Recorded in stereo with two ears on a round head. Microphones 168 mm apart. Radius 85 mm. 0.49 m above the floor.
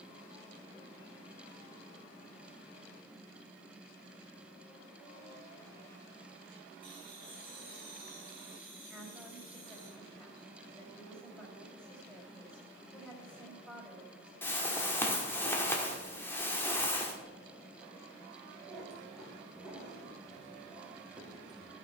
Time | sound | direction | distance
6.8 | laughter | 30° right (ahead or behind) | 3 m
8.9 | a woman speaking | 5° left (ahead or behind) | 2.5 m
14.4 | a whoosh | 10° left (ahead or behind) | 1.5 m
18.7 | a cat meowing | 5° right (ahead or behind) | 3.5 m